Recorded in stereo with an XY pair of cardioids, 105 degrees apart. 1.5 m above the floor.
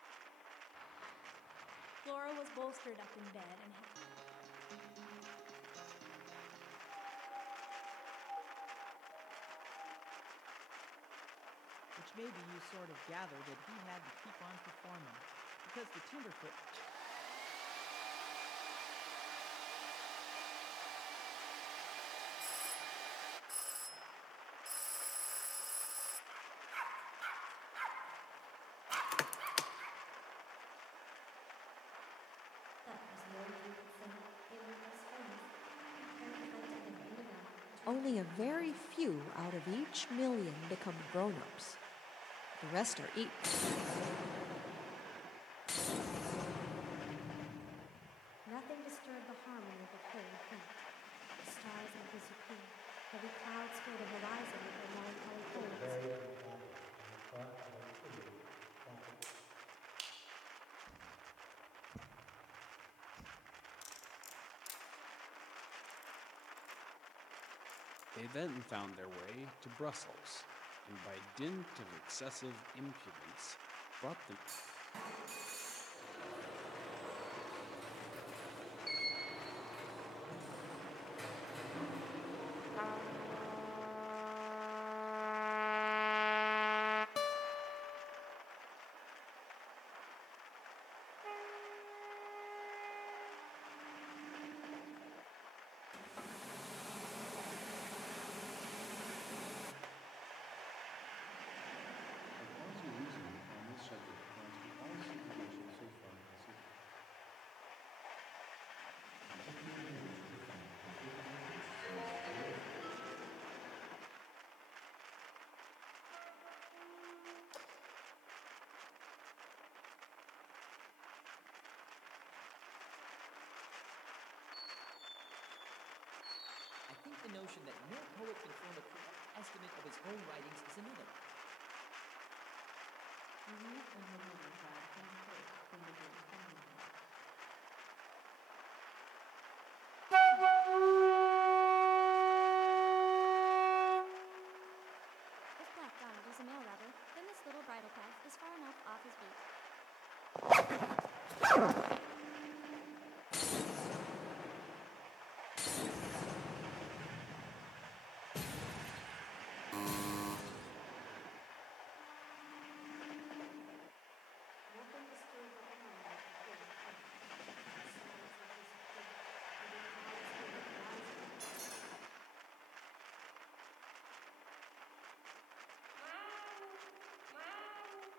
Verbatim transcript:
Flora was bolstered up in bed and which maybe you sort of gathered that he had to keep on performing, because the Tenderfoot only a very few out of each million become grown-ups. The rest are eaten. Nothing disturbed the harmony of the whole thing. The stars had disappeared. Heavy clouds filled the horizon with their melancholy folds. They then found their way to Brussels, and by dint of excessive impudence, brought them... I think the notion that no poet can form a correct estimate of his own writings is another. If Black Donald is a male rabbit, then this little bridle path is far enough off his beat.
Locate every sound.
0.7 s footsteps: 30° left, 6.5 m
2.0 s a woman speaking: 60° left, 1.2 m
4.0 s a guitar: 70° right, 1.5 m
6.9 s a piano: straight ahead, 1.6 m
12.0 s a man speaking: 15° left, 0.6 m
16.7 s a hair dryer: 70° right, 0.7 m
22.4 s a doorbell: 5° right, 0.7 m
26.3 s a dog barking: 30° right, 3.5 m
28.9 s crushing: 45° left, 0.7 m
32.9 s a woman speaking: 25° right, 7 m
37.9 s a woman speaking: 35° left, 0.6 m
43.4 s an explosion: 35° left, 1.6 m
48.5 s a woman speaking: 65° left, 2.0 m
55.4 s a man speaking: 15° left, 8.5 m
59.2 s a finger snap: 45° right, 4 m
60.9 s a whoosh: 10° right, 1.6 m
63.8 s cutlery clinking: 60° left, 2.5 m
68.1 s a man speaking: 15° left, 0.6 m
74.5 s a clunk: 55° right, 6.5 m
75.9 s an alarm: straight ahead, 8.5 m
82.8 s a trumpet: 15° left, 0.7 m
87.2 s a guitar: 50° left, 0.7 m
91.2 s a flute: 30° right, 1.5 m
95.9 s a hair dryer: 5° left, 1.4 m
99.8 s chopping: 60° right, 1.7 m
102.4 s a man speaking: 20° right, 4 m
109.3 s a man speaking: 65° right, 8 m
111.7 s a ringtone: 10° right, 8 m
116.1 s a flute: 65° right, 1.4 m
117.5 s a splash: 40° left, 3 m
124.2 s a squeak: 25° right, 7.5 m
126.9 s a man speaking: 45° right, 1.7 m
133.5 s a woman speaking: 35° left, 3 m
140.1 s a flute: 45° right, 0.8 m
145.6 s a woman speaking: 45° right, 0.8 m
150.3 s a zipper: 20° right, 0.7 m
153.3 s an explosion: 35° left, 1.1 m
159.7 s a buzzer: 35° right, 3 m
164.7 s a woman speaking: straight ahead, 4.5 m
171.4 s a squeak: 50° right, 7 m
175.9 s a cat meowing: 65° right, 3.5 m